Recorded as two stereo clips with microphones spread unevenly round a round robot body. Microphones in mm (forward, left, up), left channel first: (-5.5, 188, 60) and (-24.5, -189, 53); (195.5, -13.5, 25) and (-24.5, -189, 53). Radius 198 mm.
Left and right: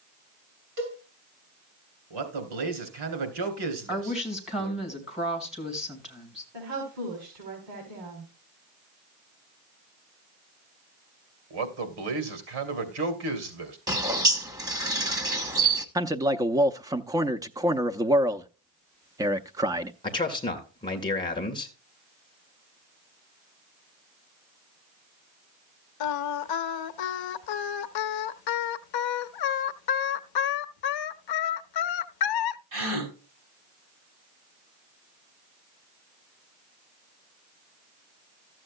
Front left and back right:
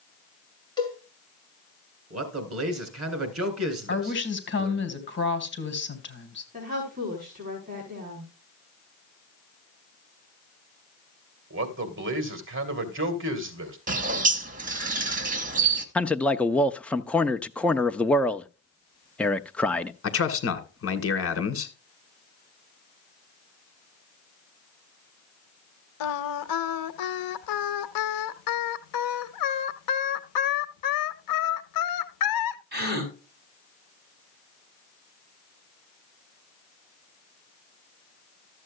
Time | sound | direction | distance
0.8 | a cowbell | 35° right | 5 m
2.1 | a man speaking | 110° right | 3.5 m
3.9 | a woman speaking | 5° right | 3 m
6.5 | a woman speaking | 80° right | 5 m
11.5 | a man speaking | 100° right | 2.5 m
13.9 | a bird | 155° right | 1.3 m
15.9 | a man speaking | 30° right | 0.6 m
20.0 | a man speaking | 10° left | 2.0 m
26.0 | singing | 55° left | 0.6 m
32.7 | a gasp | 90° right | 6.5 m